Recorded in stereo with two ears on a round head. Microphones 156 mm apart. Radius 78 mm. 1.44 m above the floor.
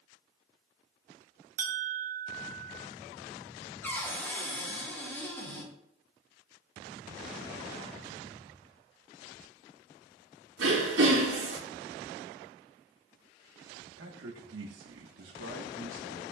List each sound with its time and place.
1.6 s a bell: 50° right (ahead or behind), 0.6 m
3.8 s a cupboard door: 10° left (ahead or behind), 2 m
10.6 s throat clearing: 85° right, 3 m
14.0 s a man speaking: 80° right, 1.3 m